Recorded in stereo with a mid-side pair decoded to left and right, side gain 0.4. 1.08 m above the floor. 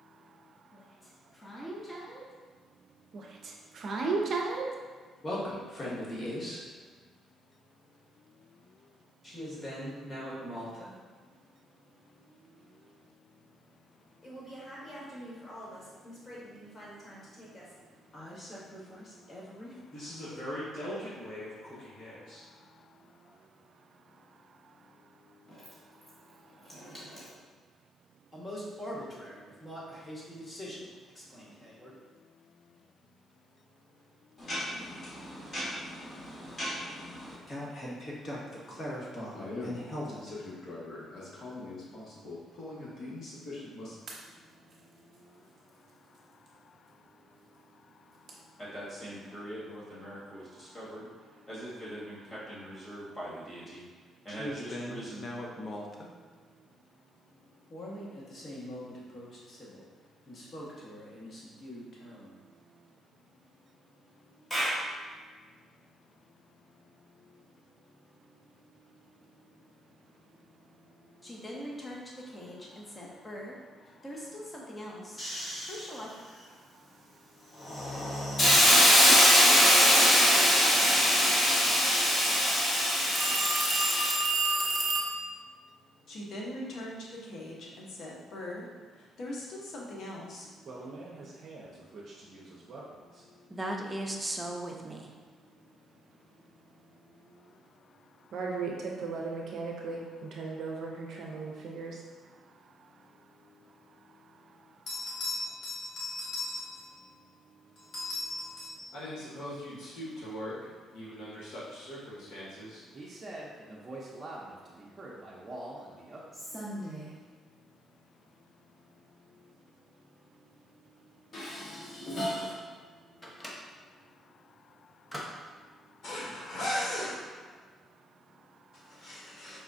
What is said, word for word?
Crying child? What? Crying child? Welcome, friend of the Ace. She is then now at Malta. It will be a happy afternoon for all of us if Miss Brayden can find the time to take us. I sacrifice every... This is a very delicate way of cooking eggs. A most arbitrary, if not a hasty decision, exclaimed Edward. Cat had picked up the claret bottle and held it. Subject driver as calmly as possible, pulling at the insufficient muscle. At that same period, North America was discovered, as if it had been kept in reserve by the deity, and had just risen now at Malta. Warming at the same moment approached Sybil, and spoke to her in a subdued tone. She then returned to the cage and said, "Bird, there is still something else. Who shall I..." She then returned to the cage and said, "Bird, there is still something else." Well, a man has hands with which to use his weapons. That is so with me. Marguerite took the letter mechanically and turned it over her trembling fingers. I didn't suppose you'd stoop to work, even under such circumstances. He said, in a voice loud enough to be heard by Wall and the others. Sunday.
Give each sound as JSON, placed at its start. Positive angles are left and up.
{"t": 0.7, "sound": "a woman speaking", "azimuth_deg": 15, "distance_m": 1.0}
{"t": 3.1, "sound": "a woman speaking", "azimuth_deg": -60, "distance_m": 0.5}
{"t": 5.2, "sound": "a woman speaking", "azimuth_deg": 30, "distance_m": 1.4}
{"t": 9.2, "sound": "a man speaking", "azimuth_deg": 25, "distance_m": 1.5}
{"t": 14.2, "sound": "a woman speaking", "azimuth_deg": 30, "distance_m": 1.7}
{"t": 18.1, "sound": "a woman speaking", "azimuth_deg": 45, "distance_m": 1.3}
{"t": 19.9, "sound": "a man speaking", "azimuth_deg": 55, "distance_m": 1.4}
{"t": 25.5, "sound": "dripping", "azimuth_deg": 25, "distance_m": 2.0}
{"t": 28.3, "sound": "a man speaking", "azimuth_deg": 25, "distance_m": 1.3}
{"t": 34.4, "sound": "ticking", "azimuth_deg": 40, "distance_m": 1.4}
{"t": 37.5, "sound": "a man speaking", "azimuth_deg": 45, "distance_m": 1.3}
{"t": 39.4, "sound": "a man speaking", "azimuth_deg": 60, "distance_m": 1.4}
{"t": 44.1, "sound": "a pop", "azimuth_deg": -60, "distance_m": 0.9}
{"t": 48.6, "sound": "a man speaking", "azimuth_deg": 25, "distance_m": 1.8}
{"t": 54.3, "sound": "a man speaking", "azimuth_deg": 40, "distance_m": 0.7}
{"t": 57.7, "sound": "a man speaking", "azimuth_deg": 45, "distance_m": 1.3}
{"t": 64.5, "sound": "a clap", "azimuth_deg": 30, "distance_m": 1.2}
{"t": 71.2, "sound": "a woman speaking", "azimuth_deg": 20, "distance_m": 0.9}
{"t": 75.2, "sound": "snoring", "azimuth_deg": 35, "distance_m": 1.1}
{"t": 78.4, "sound": "a hiss", "azimuth_deg": 35, "distance_m": 1.3}
{"t": 83.1, "sound": "a phone ringing", "azimuth_deg": -5, "distance_m": 0.7}
{"t": 86.1, "sound": "a woman speaking", "azimuth_deg": 65, "distance_m": 0.8}
{"t": 90.7, "sound": "a man speaking", "azimuth_deg": -60, "distance_m": 0.6}
{"t": 93.5, "sound": "a woman speaking", "azimuth_deg": -20, "distance_m": 0.6}
{"t": 98.3, "sound": "a woman speaking", "azimuth_deg": -70, "distance_m": 0.5}
{"t": 104.9, "sound": "a bell", "azimuth_deg": 55, "distance_m": 1.4}
{"t": 108.9, "sound": "a man speaking", "azimuth_deg": 70, "distance_m": 1.3}
{"t": 112.9, "sound": "a man speaking", "azimuth_deg": -30, "distance_m": 0.7}
{"t": 116.3, "sound": "a woman speaking", "azimuth_deg": 10, "distance_m": 0.9}
{"t": 121.3, "sound": "dishes clattering", "azimuth_deg": 55, "distance_m": 1.1}
{"t": 123.2, "sound": "a microwave", "azimuth_deg": 10, "distance_m": 0.7}
{"t": 126.0, "sound": "a zipper", "azimuth_deg": 65, "distance_m": 1.5}